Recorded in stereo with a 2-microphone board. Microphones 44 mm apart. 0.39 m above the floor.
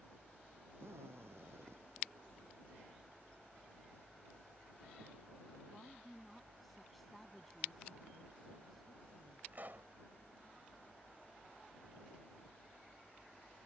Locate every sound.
0.8 s a drill: 80° right
5.7 s a woman speaking: centre (ahead or behind)
9.5 s a pop: 50° right (ahead or behind)